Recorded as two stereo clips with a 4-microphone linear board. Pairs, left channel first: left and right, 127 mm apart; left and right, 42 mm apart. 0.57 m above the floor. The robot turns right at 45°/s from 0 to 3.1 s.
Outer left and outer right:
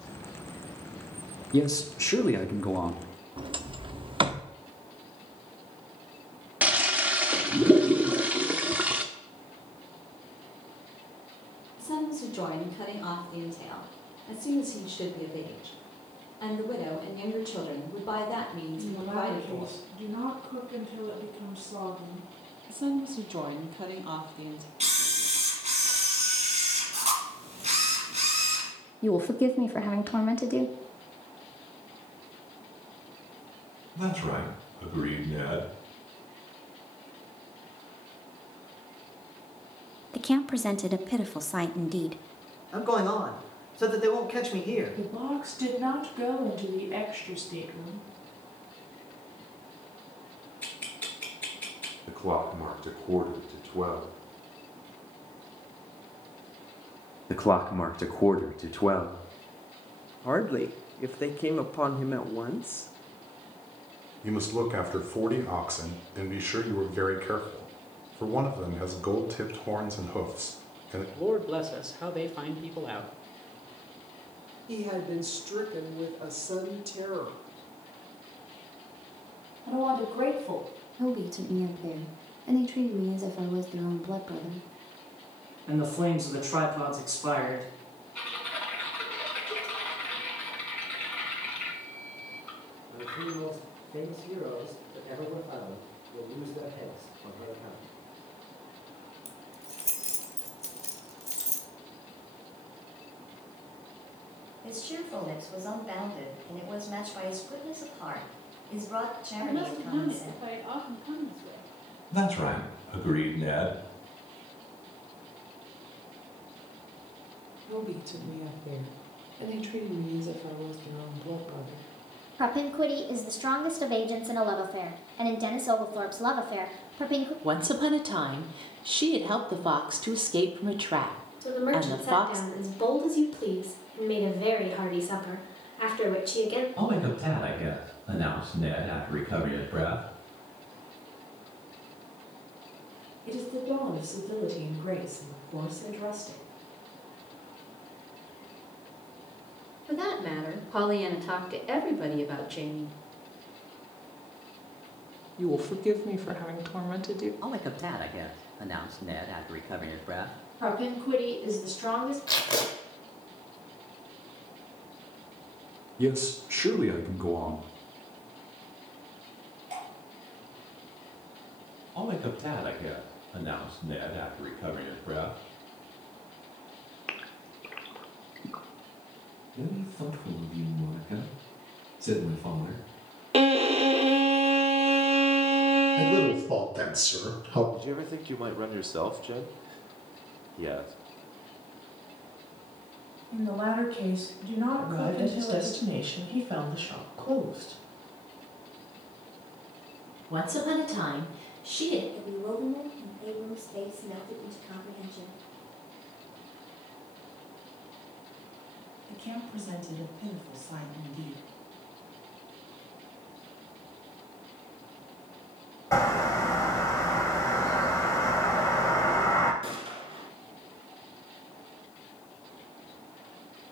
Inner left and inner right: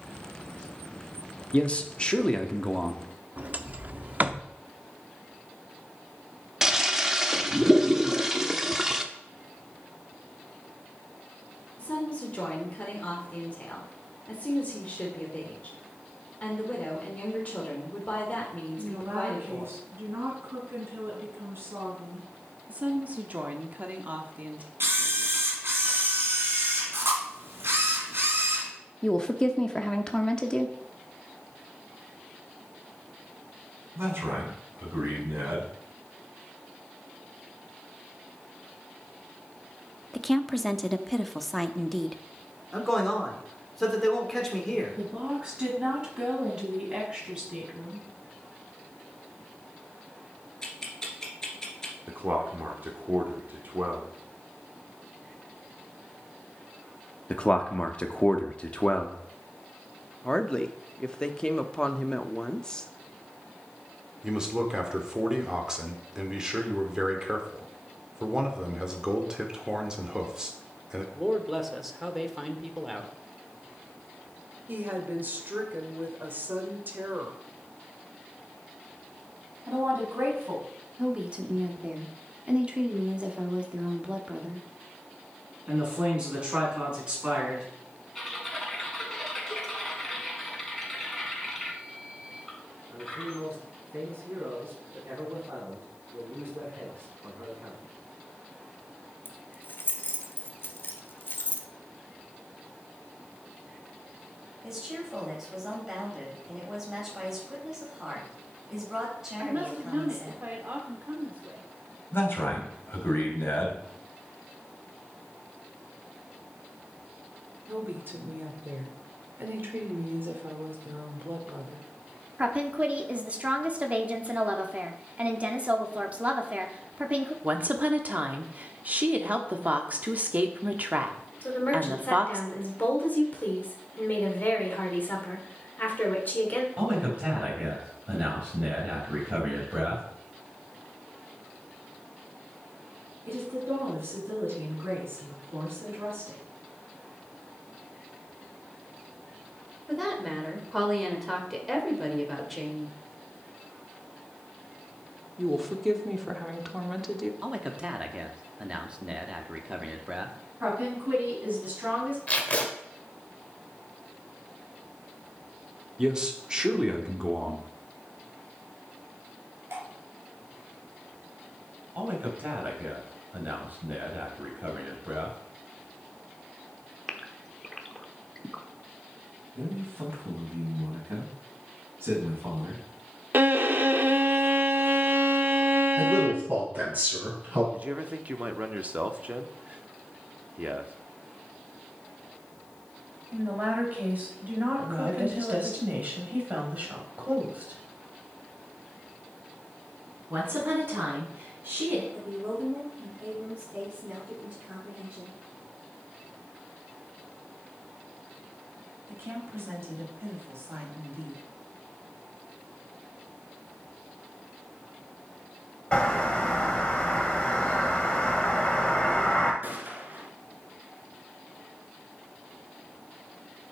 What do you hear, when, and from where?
1.5 s a man speaking: 110° left, 0.8 m; by 3.0 s 175° left, 0.8 m
3.4 s a sliding door: 40° right (ahead or behind), 0.6 m
6.6 s a toilet flushing: 10° right (ahead or behind), 0.8 m
11.8 s a woman speaking: 35° left (ahead or behind), 1.9 m
18.8 s a woman speaking: 65° right (ahead or behind), 4.5 m
22.7 s a woman speaking: 40° right (ahead or behind), 0.9 m
24.8 s a camera shutter: 70° right (ahead or behind), 2.5 m
29.0 s a woman speaking: 20° left (ahead or behind), 0.8 m
34.0 s a man speaking: 70° right (ahead or behind), 5 m
40.1 s a woman speaking: centre (ahead or behind), 0.6 m
42.7 s a man speaking: 5° left (ahead or behind), 1.7 m
45.0 s a woman speaking: 25° right (ahead or behind), 5 m
50.6 s ticking: 10° left (ahead or behind), 2.5 m
52.1 s a man speaking: 50° right (ahead or behind), 1.4 m
57.3 s a man speaking: 25° left (ahead or behind), 0.6 m
60.2 s a woman speaking: 15° left (ahead or behind), 0.6 m
64.2 s a man speaking: 20° right (ahead or behind), 1.2 m
71.1 s a man speaking: 5° right (ahead or behind), 1.2 m
74.7 s a woman speaking: 50° right (ahead or behind), 1.6 m
79.7 s a woman speaking: 55° right (ahead or behind), 4 m
81.0 s a woman speaking: 30° right (ahead or behind), 1.3 m
85.7 s a man speaking: 30° right (ahead or behind), 5 m
88.2 s typing on a keyboard: 10° left (ahead or behind), 2.5 m
92.9 s a man speaking: 60° right (ahead or behind), 4.5 m
99.2 s keys jangling: 55° left (ahead or behind), 1.1 m
104.6 s a woman speaking: 10° right (ahead or behind), 4 m
109.4 s a woman speaking: 50° right (ahead or behind), 1.3 m
112.1 s a man speaking: 65° left (ahead or behind), 3 m
117.7 s a woman speaking: 55° right (ahead or behind), 1.8 m
122.4 s a woman speaking: 35° right (ahead or behind), 1.2 m
127.4 s a woman speaking: 40° right (ahead or behind), 1.0 m
131.4 s a woman speaking: 45° left (ahead or behind), 2 m
136.8 s a man speaking: 40° right (ahead or behind), 3.5 m
143.3 s a woman speaking: 65° right (ahead or behind), 5 m
149.9 s a woman speaking: centre (ahead or behind), 2 m
155.4 s a woman speaking: centre (ahead or behind), 1.3 m
157.4 s a man speaking: 25° right (ahead or behind), 1.1 m
160.6 s a woman speaking: 45° right (ahead or behind), 5 m
162.3 s tape being pulled: 35° left (ahead or behind), 1.7 m
166.0 s a man speaking: 20° right (ahead or behind), 1.4 m
169.7 s dripping: 70° right (ahead or behind), 4 m
171.9 s a man speaking: 45° right (ahead or behind), 2.5 m
177.1 s a gasp: 10° left (ahead or behind), 0.9 m
179.6 s a man speaking: 65° right (ahead or behind), 4 m
183.3 s a violin: 55° right (ahead or behind), 0.6 m
186.0 s a man speaking: 45° right (ahead or behind), 5.5 m
187.7 s a man speaking: 40° right (ahead or behind), 0.8 m
193.3 s a woman speaking: 40° right (ahead or behind), 3 m
194.8 s a woman speaking: 40° right (ahead or behind), 3 m
200.3 s a woman speaking: 55° right (ahead or behind), 4.5 m
202.1 s a woman speaking: 35° right (ahead or behind), 4 m
209.1 s a woman speaking: 70° right (ahead or behind), 4 m
215.9 s a bird: 25° left (ahead or behind), 1.8 m
219.6 s a gunshot: 45° right (ahead or behind), 1.4 m